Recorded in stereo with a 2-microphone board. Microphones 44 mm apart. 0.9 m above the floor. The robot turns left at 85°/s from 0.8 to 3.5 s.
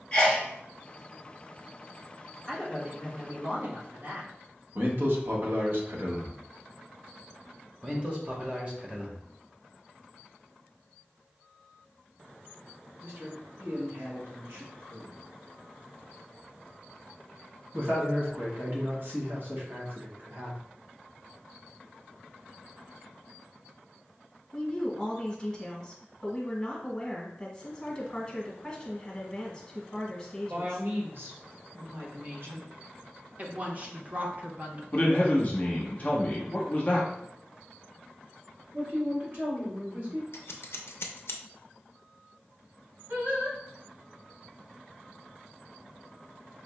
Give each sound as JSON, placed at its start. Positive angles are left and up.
{"t": 0.1, "sound": "a sneeze", "side_deg": 25, "distance_m": 1.0}
{"t": 2.5, "sound": "a man speaking", "azimuth_deg": 10, "distance_m": 1.6}
{"t": 4.8, "sound": "a man speaking", "side_deg": -55, "distance_m": 1.1}
{"t": 7.8, "sound": "a man speaking", "side_deg": -25, "distance_m": 1.0}
{"t": 13.0, "sound": "a man speaking", "side_deg": -60, "distance_m": 1.8}
{"t": 17.7, "sound": "a man speaking", "side_deg": -50, "distance_m": 1.3}
{"t": 24.5, "sound": "a woman speaking", "side_deg": 15, "distance_m": 1.1}
{"t": 30.4, "sound": "a woman speaking", "side_deg": -60, "distance_m": 1.2}
{"t": 33.4, "sound": "a woman speaking", "side_deg": -35, "distance_m": 0.6}
{"t": 34.9, "sound": "a man speaking", "side_deg": 35, "distance_m": 1.0}
{"t": 38.7, "sound": "a man speaking", "side_deg": -45, "distance_m": 1.6}
{"t": 40.3, "sound": "scissors", "side_deg": 75, "distance_m": 0.5}
{"t": 43.1, "sound": "singing", "side_deg": -55, "distance_m": 2.0}